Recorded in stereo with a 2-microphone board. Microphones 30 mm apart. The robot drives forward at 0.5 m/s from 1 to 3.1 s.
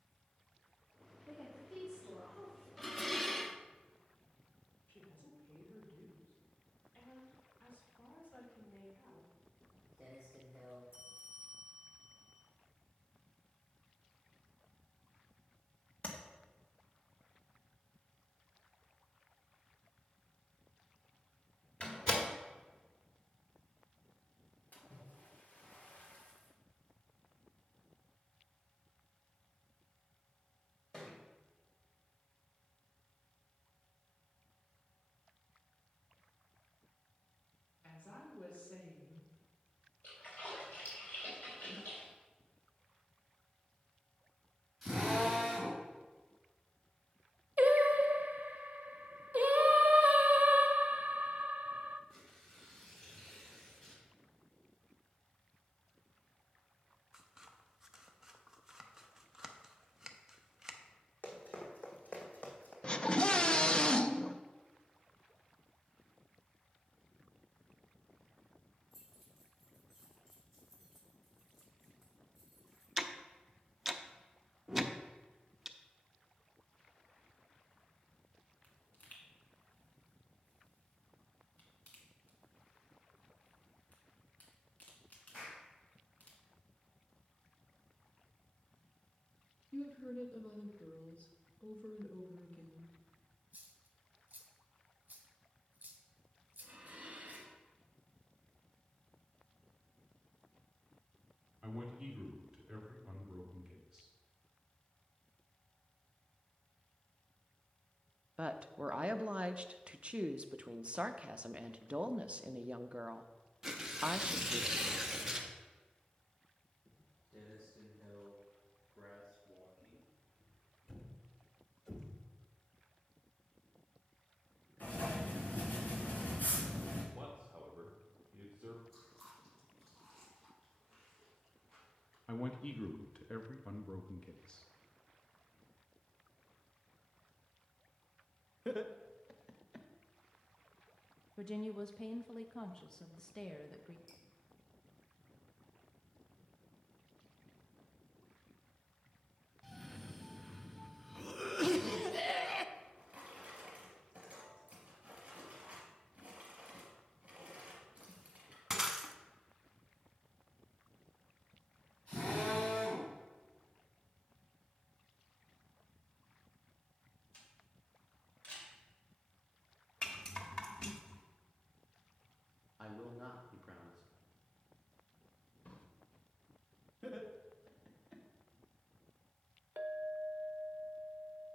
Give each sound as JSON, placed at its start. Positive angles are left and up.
{"t": 1.3, "sound": "a woman speaking", "side_deg": 15, "distance_m": 1.3}
{"t": 2.8, "sound": "dishes clattering", "side_deg": 5, "distance_m": 0.7}
{"t": 4.9, "sound": "a woman speaking", "side_deg": 70, "distance_m": 2.5}
{"t": 9.6, "sound": "footsteps", "side_deg": -15, "distance_m": 3.0}
{"t": 10.9, "sound": "a bell", "side_deg": -45, "distance_m": 1.2}
{"t": 16.0, "sound": "tapping", "side_deg": 55, "distance_m": 1.6}
{"t": 21.8, "sound": "a door slam", "side_deg": 40, "distance_m": 1.5}
{"t": 24.7, "sound": "a splash", "side_deg": 65, "distance_m": 1.6}
{"t": 30.9, "sound": "a thud", "side_deg": 20, "distance_m": 1.9}
{"t": 37.8, "sound": "a woman speaking", "side_deg": 50, "distance_m": 2.5}
{"t": 40.0, "sound": "a splash", "side_deg": 75, "distance_m": 3.5}
{"t": 44.8, "sound": "a drill", "side_deg": 0, "distance_m": 4.5}
{"t": 47.6, "sound": "singing", "side_deg": -60, "distance_m": 0.7}
{"t": 52.1, "sound": "tearing paper", "side_deg": 15, "distance_m": 2.5}
{"t": 57.1, "sound": "scissors", "side_deg": -15, "distance_m": 0.7}
{"t": 61.2, "sound": "running footsteps", "side_deg": 75, "distance_m": 2.5}
{"t": 62.8, "sound": "a scream", "side_deg": 35, "distance_m": 0.6}
{"t": 68.9, "sound": "keys jangling", "side_deg": 0, "distance_m": 3.0}
{"t": 73.0, "sound": "ticking", "side_deg": -5, "distance_m": 0.6}
{"t": 74.7, "sound": "a whoosh", "side_deg": -15, "distance_m": 0.6}
{"t": 78.6, "sound": "a pop", "side_deg": 60, "distance_m": 2.0}
{"t": 85.3, "sound": "a clap", "side_deg": 30, "distance_m": 4.5}
{"t": 89.7, "sound": "a woman speaking", "side_deg": 50, "distance_m": 1.1}
{"t": 93.5, "sound": "a dropped coin", "side_deg": -60, "distance_m": 1.4}
{"t": 96.6, "sound": "dishes clattering", "side_deg": -50, "distance_m": 1.6}
{"t": 101.6, "sound": "a man speaking", "side_deg": -15, "distance_m": 2.5}
{"t": 108.4, "sound": "a woman speaking", "side_deg": -40, "distance_m": 0.5}
{"t": 113.6, "sound": "tearing paper", "side_deg": -15, "distance_m": 1.1}
{"t": 116.8, "sound": "footsteps", "side_deg": 45, "distance_m": 4.0}
{"t": 120.9, "sound": "a thud", "side_deg": 25, "distance_m": 1.3}
{"t": 124.8, "sound": "writing", "side_deg": 60, "distance_m": 2.0}
{"t": 127.1, "sound": "a man speaking", "side_deg": -40, "distance_m": 1.0}
{"t": 128.9, "sound": "chewing", "side_deg": 10, "distance_m": 3.5}
{"t": 132.3, "sound": "a man speaking", "side_deg": 30, "distance_m": 0.6}
{"t": 138.7, "sound": "laughter", "side_deg": -15, "distance_m": 0.8}
{"t": 141.4, "sound": "a woman speaking", "side_deg": 25, "distance_m": 0.5}
{"t": 144.1, "sound": "dripping", "side_deg": 10, "distance_m": 2.0}
{"t": 149.6, "sound": "a cough", "side_deg": 5, "distance_m": 0.6}
{"t": 152.8, "sound": "a drawer", "side_deg": -45, "distance_m": 3.0}
{"t": 158.7, "sound": "breaking glass", "side_deg": -15, "distance_m": 0.7}
{"t": 162.1, "sound": "a drill", "side_deg": 40, "distance_m": 4.0}
{"t": 167.3, "sound": "a camera shutter", "side_deg": 40, "distance_m": 2.5}
{"t": 170.0, "sound": "a rattle", "side_deg": 35, "distance_m": 1.3}
{"t": 172.8, "sound": "a man speaking", "side_deg": -5, "distance_m": 1.0}
{"t": 175.7, "sound": "a drawer", "side_deg": 50, "distance_m": 0.9}
{"t": 177.0, "sound": "laughter", "side_deg": -5, "distance_m": 1.8}
{"t": 179.8, "sound": "a clink", "side_deg": -85, "distance_m": 0.7}